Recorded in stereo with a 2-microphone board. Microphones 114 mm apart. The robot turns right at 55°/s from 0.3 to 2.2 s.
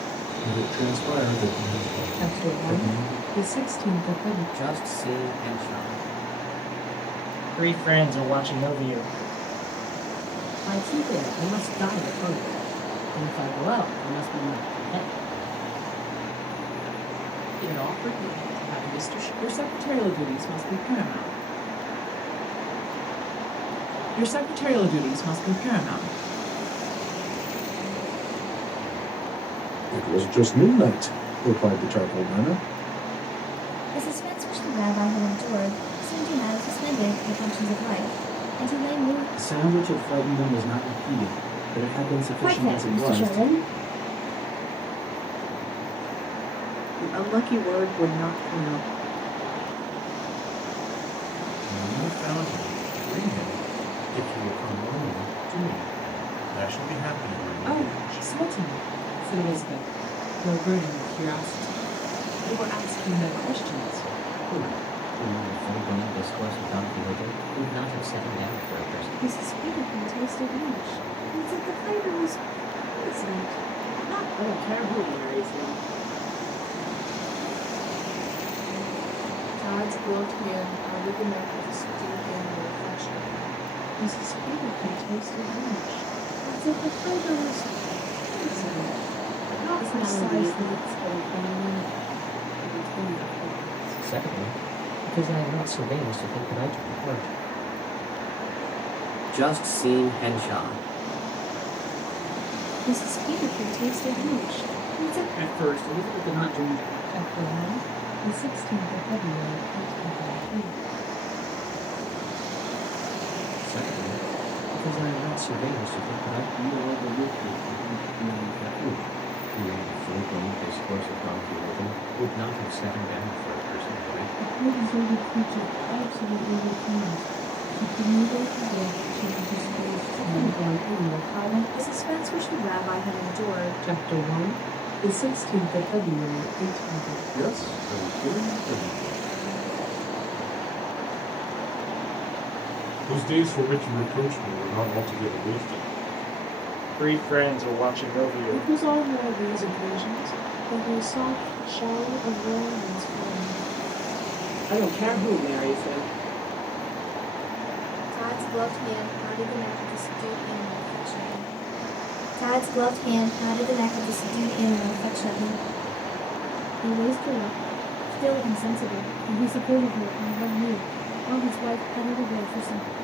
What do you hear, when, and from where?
0.4 s a man speaking: 130° right, 1.8 m; by 3.1 s 30° right, 1.8 m
2.1 s a woman speaking: 35° left (ahead or behind), 1.2 m
4.5 s a man speaking: 30° left (ahead or behind), 1.9 m
7.6 s a man speaking: 40° right (ahead or behind), 1.8 m
10.7 s a man speaking: 20° left (ahead or behind), 1.5 m
17.6 s a woman speaking: 30° left (ahead or behind), 1.2 m
19.4 s a woman speaking: 25° left (ahead or behind), 1.4 m
24.2 s a woman speaking: centre (ahead or behind), 1.2 m
29.9 s a man speaking: 5° right (ahead or behind), 1.8 m
33.9 s a woman speaking: 45° left (ahead or behind), 1.7 m
39.4 s a man speaking: 20° right (ahead or behind), 1.4 m
42.4 s a woman speaking: 45° right (ahead or behind), 1.4 m
47.0 s a woman speaking: centre (ahead or behind), 1.3 m
51.7 s a man speaking: 15° left (ahead or behind), 1.2 m
57.6 s a woman speaking: 10° left (ahead or behind), 1.3 m
64.5 s a man speaking: 25° right (ahead or behind), 1.4 m
69.2 s a woman speaking: centre (ahead or behind), 1.9 m
74.4 s a woman speaking: 30° right (ahead or behind), 1.5 m
79.6 s a woman speaking: 35° left (ahead or behind), 1.7 m
84.0 s a woman speaking: 10° right (ahead or behind), 1.4 m
89.8 s a woman speaking: 35° right (ahead or behind), 1.7 m
94.0 s a man speaking: 10° left (ahead or behind), 1.8 m
99.3 s a man speaking: 20° left (ahead or behind), 1.5 m
102.9 s a woman speaking: 5° left (ahead or behind), 1.2 m
105.3 s a man speaking: 25° right (ahead or behind), 2 m
107.1 s a woman speaking: 10° right (ahead or behind), 1.6 m
113.6 s a man speaking: 15° left (ahead or behind), 1.5 m
116.6 s a man speaking: 25° right (ahead or behind), 1.5 m
118.8 s a man speaking: 20° right (ahead or behind), 1.7 m
124.4 s a woman speaking: 20° right (ahead or behind), 1.4 m
130.2 s a woman speaking: 20° right (ahead or behind), 1.3 m
131.7 s a woman speaking: 25° left (ahead or behind), 1.1 m
133.8 s a woman speaking: 15° left (ahead or behind), 1.6 m
137.3 s a man speaking: 25° left (ahead or behind), 1.4 m
143.1 s a man speaking: 25° left (ahead or behind), 1.9 m
147.0 s a man speaking: 30° right (ahead or behind), 1.7 m
148.5 s a woman speaking: 35° right (ahead or behind), 1.9 m
154.7 s a woman speaking: 25° right (ahead or behind), 1.6 m
158.1 s a woman speaking: 40° right (ahead or behind), 2 m
162.4 s a woman speaking: 35° left (ahead or behind), 1.8 m
166.8 s a woman speaking: 20° left (ahead or behind), 1.2 m